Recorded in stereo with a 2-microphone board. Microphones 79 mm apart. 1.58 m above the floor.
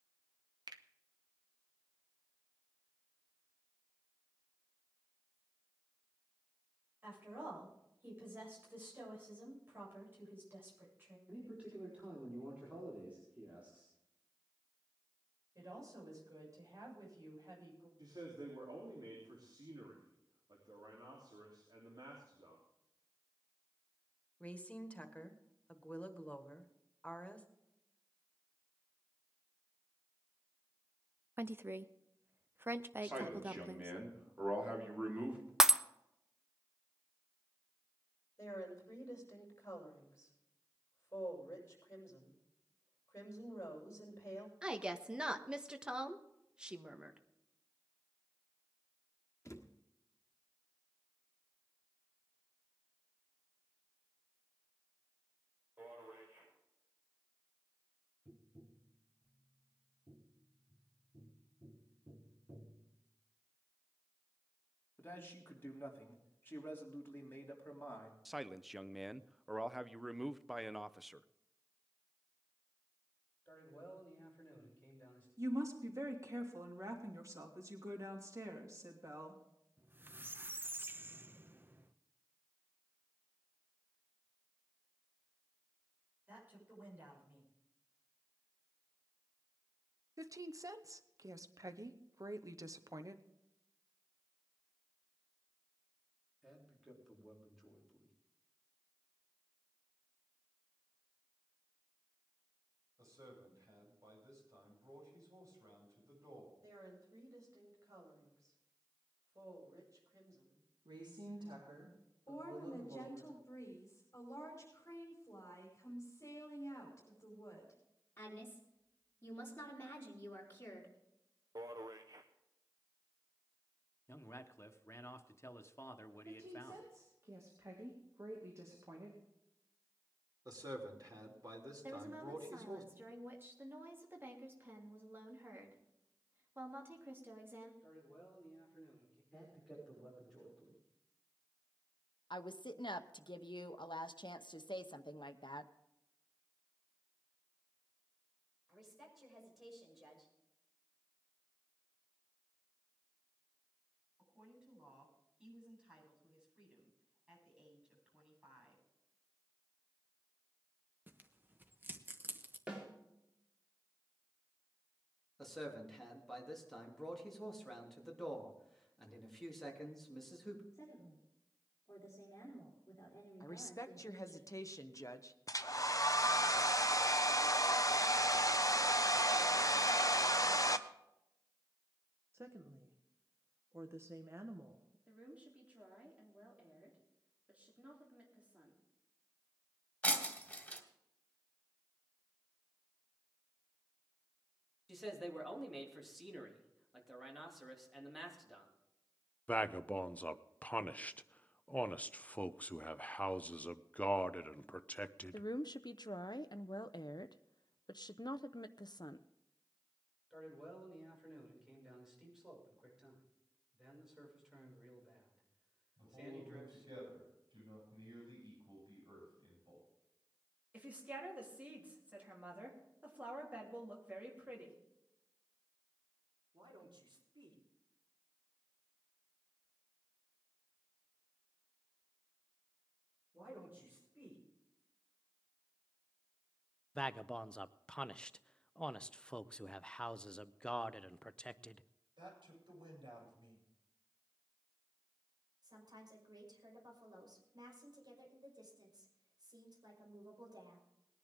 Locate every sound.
0.7 s a finger snap: 60° right (ahead or behind), 1.0 m
7.0 s a woman speaking: 25° right (ahead or behind), 8 m
11.3 s a man speaking: 20° right (ahead or behind), 4 m
15.6 s a woman speaking: 45° right (ahead or behind), 7 m
18.0 s a man speaking: 60° right (ahead or behind), 3.5 m
24.4 s a woman speaking: 15° left (ahead or behind), 1.6 m
31.4 s a woman speaking: 30° right (ahead or behind), 0.7 m
33.0 s a man speaking: 15° right (ahead or behind), 4 m
35.6 s breaking glass: 5° right (ahead or behind), 0.7 m
38.4 s a woman speaking: 35° left (ahead or behind), 6.5 m
44.6 s a woman speaking: 10° right (ahead or behind), 1.2 m
49.5 s a thud: 40° left (ahead or behind), 1.4 m
55.8 s a man speaking: 20° right (ahead or behind), 8 m
58.2 s tapping: 25° right (ahead or behind), 1.4 m
65.0 s a man speaking: 30° left (ahead or behind), 3 m
68.2 s a man speaking: centre (ahead or behind), 0.6 m
73.5 s a man speaking: 20° left (ahead or behind), 7 m
75.4 s a woman speaking: 40° right (ahead or behind), 2.5 m
79.8 s a squeak: 25° right (ahead or behind), 0.7 m
86.3 s a man speaking: 25° right (ahead or behind), 6.5 m
90.2 s a woman speaking: 45° right (ahead or behind), 1.0 m
96.4 s a man speaking: centre (ahead or behind), 4.5 m
103.0 s a man speaking: 40° right (ahead or behind), 8.5 m
106.6 s a woman speaking: 45° right (ahead or behind), 7 m
110.8 s a woman speaking: 90° right, 4 m
112.3 s a woman speaking: 40° left (ahead or behind), 5 m
118.2 s a woman speaking: 30° left (ahead or behind), 4.5 m
121.5 s a man speaking: 55° right (ahead or behind), 0.8 m
124.1 s a man speaking: 35° left (ahead or behind), 1.1 m
126.2 s a woman speaking: 40° right (ahead or behind), 2.5 m
130.4 s a man speaking: 50° right (ahead or behind), 3 m
131.8 s a woman speaking: 30° right (ahead or behind), 3 m
137.8 s a man speaking: 10° left (ahead or behind), 5 m
139.3 s a man speaking: 5° right (ahead or behind), 6.5 m
142.3 s a woman speaking: 85° left, 0.8 m
148.7 s a woman speaking: 5° right (ahead or behind), 6.5 m
154.2 s a woman speaking: 10° right (ahead or behind), 9.5 m
161.1 s tearing paper: 25° right (ahead or behind), 1.1 m
162.7 s a snare drum: 15° right (ahead or behind), 4 m
165.4 s a man speaking: 5° left (ahead or behind), 3 m
170.7 s a woman speaking: 40° left (ahead or behind), 4 m
173.4 s a woman speaking: 40° left (ahead or behind), 1.1 m
175.5 s a hair dryer: 45° left (ahead or behind), 0.8 m
182.3 s a woman speaking: 35° right (ahead or behind), 1.2 m
185.1 s a woman speaking: 20° right (ahead or behind), 3.5 m
190.0 s breaking glass: 15° left (ahead or behind), 2 m
194.9 s a man speaking: centre (ahead or behind), 3 m
199.5 s a man speaking: 20° left (ahead or behind), 0.7 m
205.3 s a woman speaking: 65° left (ahead or behind), 0.6 m
210.3 s a man speaking: 5° right (ahead or behind), 6.5 m
216.0 s a man speaking: 75° right (ahead or behind), 8.5 m
220.7 s a woman speaking: 20° right (ahead or behind), 3.5 m
226.5 s a man speaking: 85° right, 4 m
233.3 s a man speaking: 25° right (ahead or behind), 5.5 m
236.9 s a man speaking: 10° left (ahead or behind), 0.5 m
242.2 s a man speaking: 75° right (ahead or behind), 7.5 m
245.6 s a woman speaking: 60° right (ahead or behind), 5.5 m